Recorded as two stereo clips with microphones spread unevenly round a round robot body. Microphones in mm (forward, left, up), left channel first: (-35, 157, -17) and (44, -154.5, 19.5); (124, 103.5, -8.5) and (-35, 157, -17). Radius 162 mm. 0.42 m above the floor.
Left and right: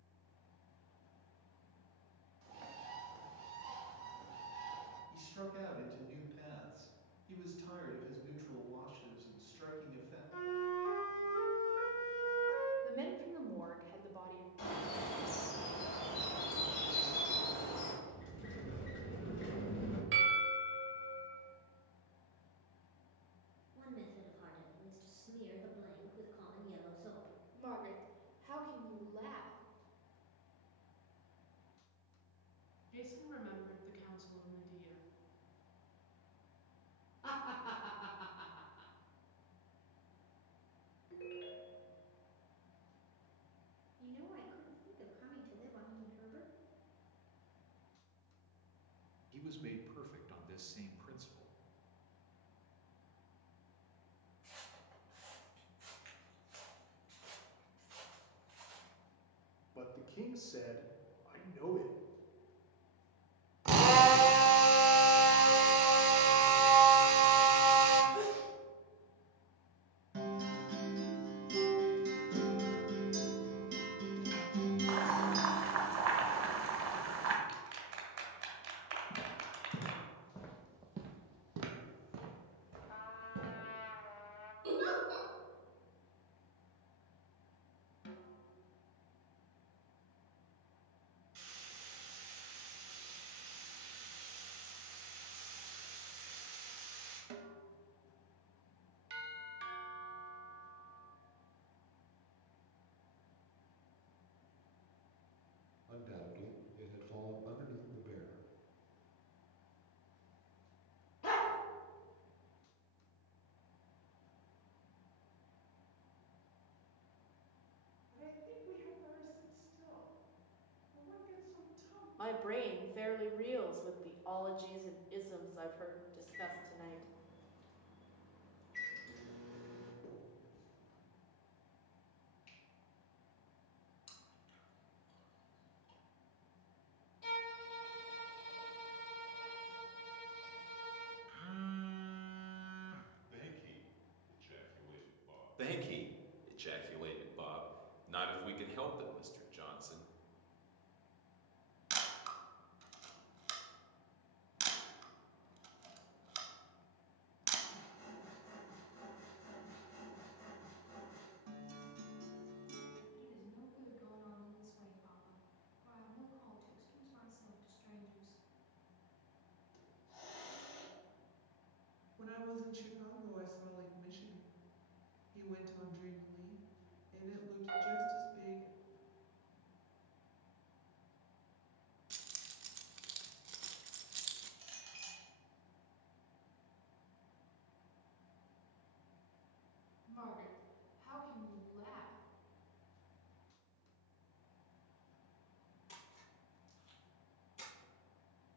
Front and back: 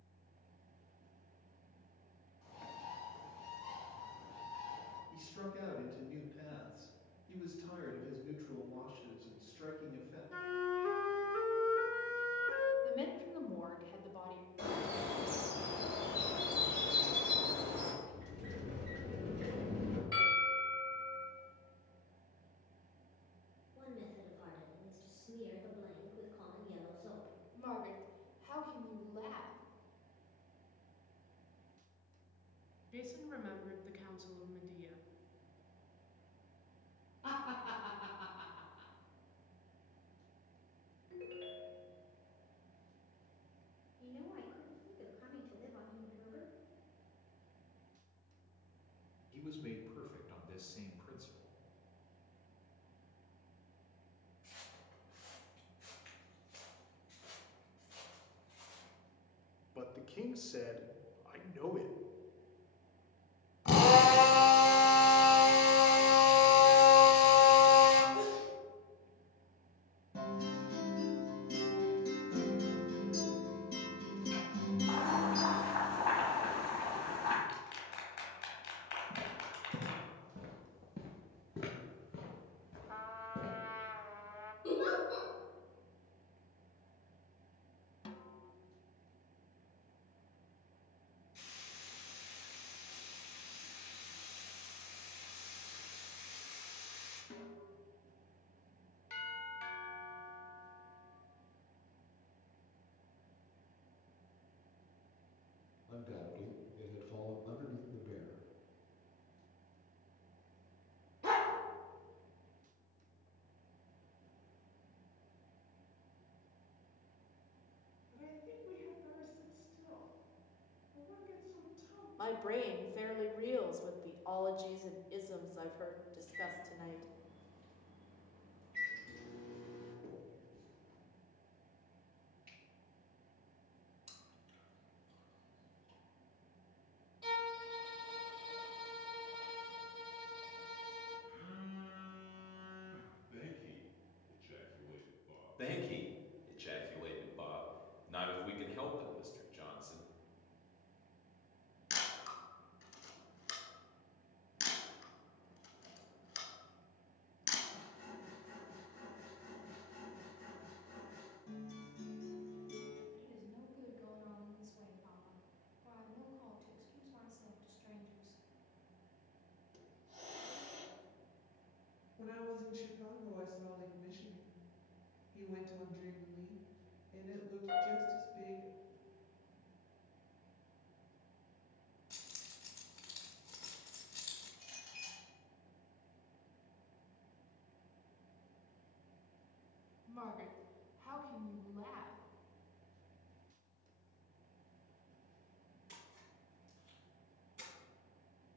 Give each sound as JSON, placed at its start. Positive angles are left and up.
{"t": 2.4, "sound": "a bird", "azimuth_deg": -110, "distance_m": 1.6}
{"t": 5.1, "sound": "a man speaking", "azimuth_deg": -140, "distance_m": 2.5}
{"t": 10.3, "sound": "a flute", "azimuth_deg": 75, "distance_m": 1.4}
{"t": 12.8, "sound": "a woman speaking", "azimuth_deg": 5, "distance_m": 1.0}
{"t": 14.6, "sound": "a bird", "azimuth_deg": 150, "distance_m": 3.0}
{"t": 18.0, "sound": "a sliding door", "azimuth_deg": 155, "distance_m": 1.1}
{"t": 20.1, "sound": "a bell", "azimuth_deg": -130, "distance_m": 1.7}
{"t": 23.8, "sound": "a woman speaking", "azimuth_deg": -95, "distance_m": 1.3}
{"t": 27.5, "sound": "a woman speaking", "azimuth_deg": -10, "distance_m": 1.0}
{"t": 32.9, "sound": "a woman speaking", "azimuth_deg": 85, "distance_m": 1.8}
{"t": 37.2, "sound": "laughter", "azimuth_deg": 170, "distance_m": 1.1}
{"t": 41.1, "sound": "a ringtone", "azimuth_deg": 155, "distance_m": 1.0}
{"t": 44.0, "sound": "a woman speaking", "azimuth_deg": -85, "distance_m": 1.4}
{"t": 49.3, "sound": "a man speaking", "azimuth_deg": -95, "distance_m": 0.8}
{"t": 54.4, "sound": "footsteps", "azimuth_deg": -170, "distance_m": 2.0}
{"t": 59.8, "sound": "a man speaking", "azimuth_deg": 70, "distance_m": 0.8}
{"t": 63.6, "sound": "a drill", "azimuth_deg": -55, "distance_m": 1.1}
{"t": 68.1, "sound": "a sneeze", "azimuth_deg": -165, "distance_m": 1.0}
{"t": 70.1, "sound": "a guitar", "azimuth_deg": -135, "distance_m": 1.6}
{"t": 74.9, "sound": "boiling", "azimuth_deg": -130, "distance_m": 1.0}
{"t": 77.5, "sound": "a clap", "azimuth_deg": -65, "distance_m": 1.7}
{"t": 79.1, "sound": "footsteps", "azimuth_deg": 155, "distance_m": 2.0}
{"t": 82.9, "sound": "a trumpet", "azimuth_deg": 85, "distance_m": 0.9}
{"t": 84.6, "sound": "a giggle", "azimuth_deg": -105, "distance_m": 3.0}
{"t": 88.0, "sound": "a snare drum", "azimuth_deg": 45, "distance_m": 0.8}
{"t": 91.3, "sound": "frying", "azimuth_deg": -60, "distance_m": 3.0}
{"t": 97.3, "sound": "a snare drum", "azimuth_deg": -90, "distance_m": 0.8}
{"t": 99.1, "sound": "a doorbell", "azimuth_deg": -95, "distance_m": 1.2}
{"t": 105.9, "sound": "a man speaking", "azimuth_deg": -30, "distance_m": 1.4}
{"t": 111.2, "sound": "a dog barking", "azimuth_deg": 150, "distance_m": 2.5}
{"t": 118.1, "sound": "a woman speaking", "azimuth_deg": -25, "distance_m": 1.3}
{"t": 122.2, "sound": "a woman speaking", "azimuth_deg": 40, "distance_m": 0.8}
{"t": 126.3, "sound": "a microwave", "azimuth_deg": -170, "distance_m": 1.3}
{"t": 130.0, "sound": "a finger snap", "azimuth_deg": 145, "distance_m": 2.0}
{"t": 134.1, "sound": "chewing", "azimuth_deg": 160, "distance_m": 1.1}
{"t": 137.2, "sound": "a violin", "azimuth_deg": 100, "distance_m": 2.0}
{"t": 141.3, "sound": "a phone buzzing", "azimuth_deg": -130, "distance_m": 0.6}
{"t": 143.3, "sound": "a man speaking", "azimuth_deg": -60, "distance_m": 2.0}
{"t": 145.6, "sound": "a man speaking", "azimuth_deg": -105, "distance_m": 1.0}
{"t": 151.9, "sound": "a camera shutter", "azimuth_deg": -45, "distance_m": 1.3}
{"t": 157.7, "sound": "sawing", "azimuth_deg": 180, "distance_m": 2.5}
{"t": 161.5, "sound": "a guitar", "azimuth_deg": -75, "distance_m": 1.0}
{"t": 163.1, "sound": "a woman speaking", "azimuth_deg": 135, "distance_m": 2.0}
{"t": 169.7, "sound": "a hiss", "azimuth_deg": 115, "distance_m": 1.2}
{"t": 172.2, "sound": "a woman speaking", "azimuth_deg": -50, "distance_m": 2.0}
{"t": 177.7, "sound": "a piano", "azimuth_deg": -95, "distance_m": 1.8}
{"t": 182.1, "sound": "keys jangling", "azimuth_deg": -85, "distance_m": 0.6}
{"t": 184.6, "sound": "a clink", "azimuth_deg": -150, "distance_m": 1.4}
{"t": 190.1, "sound": "a woman speaking", "azimuth_deg": 85, "distance_m": 1.9}
{"t": 195.9, "sound": "a splash", "azimuth_deg": 175, "distance_m": 1.9}